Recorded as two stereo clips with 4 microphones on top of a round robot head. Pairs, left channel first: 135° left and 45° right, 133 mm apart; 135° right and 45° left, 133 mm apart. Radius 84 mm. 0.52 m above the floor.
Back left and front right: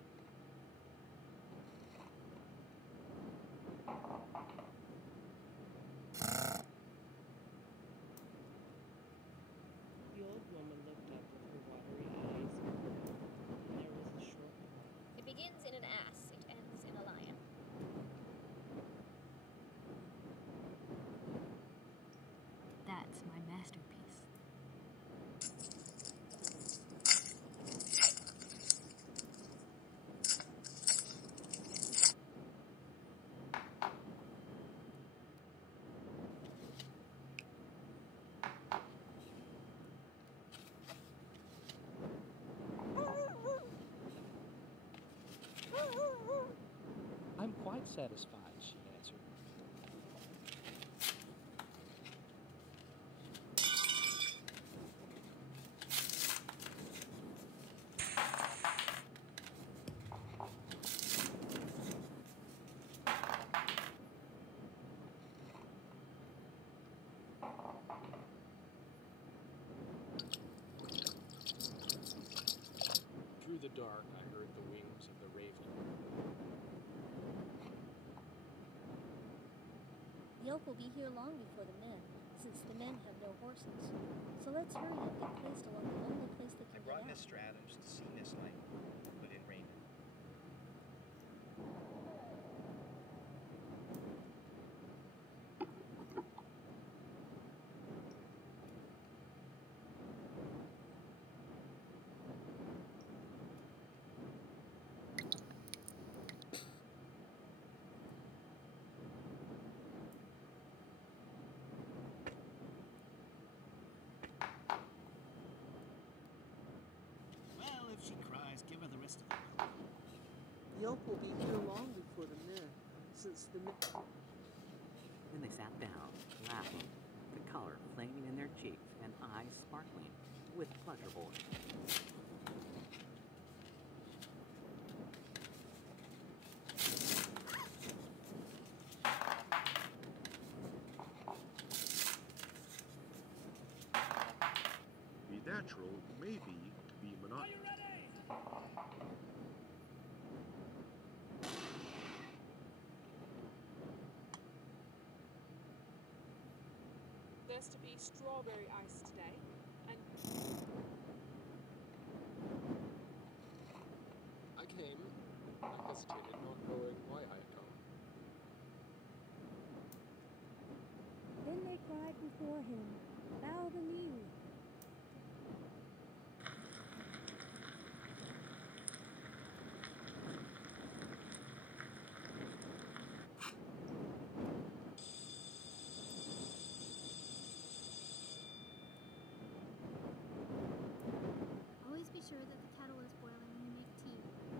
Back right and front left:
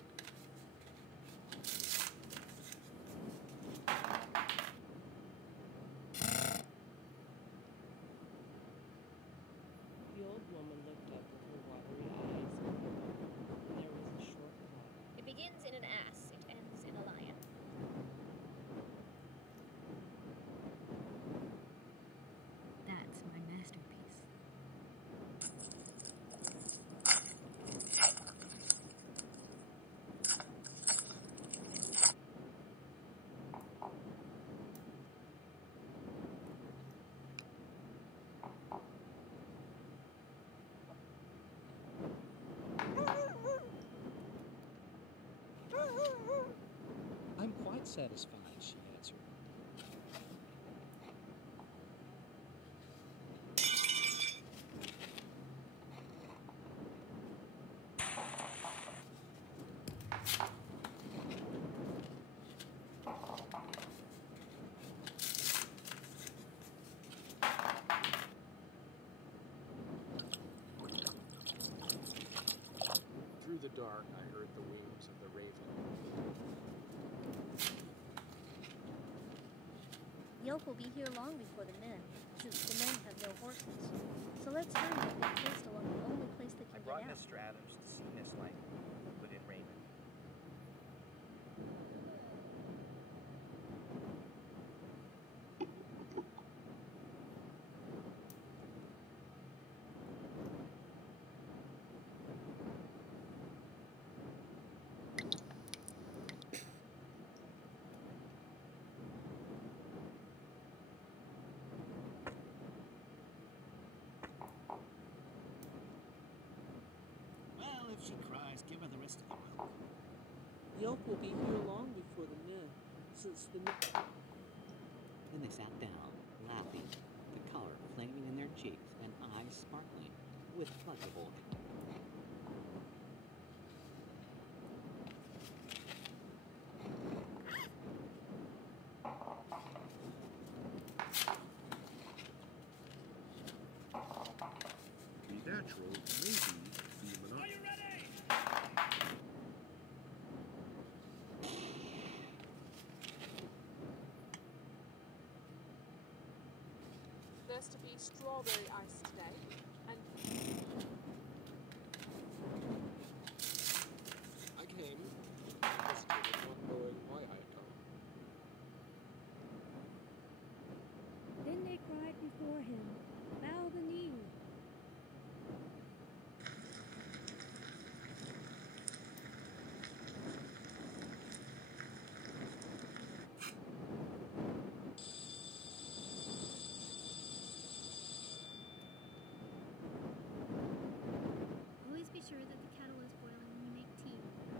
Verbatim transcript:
The old woman looked up with her watery eyes, and there was a short pause. It begins in an ass, it ends in a lion. That's my masterpiece. I'm quite satisfied, she answered. Through the dark, I heard the wings of the raven. The elk will be here long before the men, since the men have no horses. So let's hurry and get chased along the only place they can get out. I brought Mister Adams to see Miss Lightning, put in Raven. If she cries, give her the rest of the milk. The elk will be here long before the men, since the men... Then they sat down, laughing, the color flaming in their cheeks and eyes sparkling with pleasurable. Be natural, maybe. Are you ready? There's to be strawberry ice today, and I came, hesitated, not knowing why I had come. Then they cried before him, bow the knee. Be sure that the kettle is boiling when you make tea.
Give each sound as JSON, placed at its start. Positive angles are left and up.
{"t": 6.1, "sound": "a drill", "azimuth_deg": -115}
{"t": 10.1, "sound": "a woman speaking", "azimuth_deg": -85}
{"t": 15.2, "sound": "a woman speaking", "azimuth_deg": 85}
{"t": 22.9, "sound": "a woman speaking", "azimuth_deg": 45}
{"t": 25.4, "sound": "tearing paper", "azimuth_deg": 125}
{"t": 37.4, "sound": "a finger snap", "azimuth_deg": -15}
{"t": 43.0, "sound": "a dog barking", "azimuth_deg": -175}
{"t": 47.4, "sound": "a man speaking", "azimuth_deg": -145}
{"t": 53.6, "sound": "dishes clattering", "azimuth_deg": 5}
{"t": 58.0, "sound": "frying", "azimuth_deg": -55}
{"t": 59.9, "sound": "a thud", "azimuth_deg": -140}
{"t": 70.2, "sound": "a splash", "azimuth_deg": 120}
{"t": 73.4, "sound": "a man speaking", "azimuth_deg": 100}
{"t": 80.4, "sound": "a woman speaking", "azimuth_deg": -55}
{"t": 86.7, "sound": "a man speaking", "azimuth_deg": 120}
{"t": 91.6, "sound": "an explosion", "azimuth_deg": 50}
{"t": 95.6, "sound": "a rattle", "azimuth_deg": 30}
{"t": 105.2, "sound": "dripping", "azimuth_deg": -40}
{"t": 106.5, "sound": "a snare drum", "azimuth_deg": 80}
{"t": 112.3, "sound": "a drawer", "azimuth_deg": -25}
{"t": 117.5, "sound": "a man speaking", "azimuth_deg": 90}
{"t": 120.7, "sound": "a woman speaking", "azimuth_deg": 10}
{"t": 123.8, "sound": "a clap", "azimuth_deg": -165}
{"t": 125.3, "sound": "a man speaking", "azimuth_deg": 25}
{"t": 131.5, "sound": "a thud", "azimuth_deg": -10}
{"t": 137.4, "sound": "a zipper", "azimuth_deg": -160}
{"t": 145.2, "sound": "a man speaking", "azimuth_deg": 45}
{"t": 147.4, "sound": "a shout", "azimuth_deg": -170}
{"t": 151.4, "sound": "an explosion", "azimuth_deg": 40}
{"t": 154.3, "sound": "chopping", "azimuth_deg": 15}
{"t": 157.5, "sound": "a woman speaking", "azimuth_deg": -80}
{"t": 160.2, "sound": "a drill", "azimuth_deg": -160}
{"t": 164.6, "sound": "a man speaking", "azimuth_deg": 85}
{"t": 171.4, "sound": "a woman speaking", "azimuth_deg": -115}
{"t": 176.4, "sound": "frying", "azimuth_deg": 35}
{"t": 183.4, "sound": "tape being pulled", "azimuth_deg": 50}
{"t": 185.0, "sound": "a bell", "azimuth_deg": 175}
{"t": 191.8, "sound": "a woman speaking", "azimuth_deg": 70}